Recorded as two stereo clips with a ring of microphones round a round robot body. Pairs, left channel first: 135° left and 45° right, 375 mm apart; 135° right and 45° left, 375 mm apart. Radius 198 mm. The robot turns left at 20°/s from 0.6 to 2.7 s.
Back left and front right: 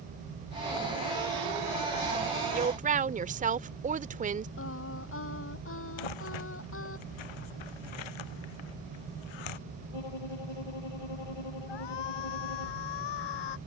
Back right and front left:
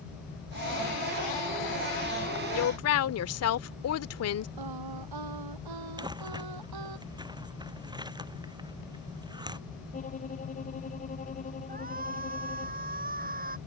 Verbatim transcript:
You'll drown yourself or the twins. Uh, uh, uh, uh, uh.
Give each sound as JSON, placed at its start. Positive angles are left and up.
{"t": 2.5, "sound": "a woman speaking", "azimuth_deg": -105}
{"t": 4.6, "sound": "singing", "azimuth_deg": 75}
{"t": 6.0, "sound": "crumpling", "azimuth_deg": 125}
{"t": 9.9, "sound": "a violin", "azimuth_deg": 155}
{"t": 11.7, "sound": "a shout", "azimuth_deg": 115}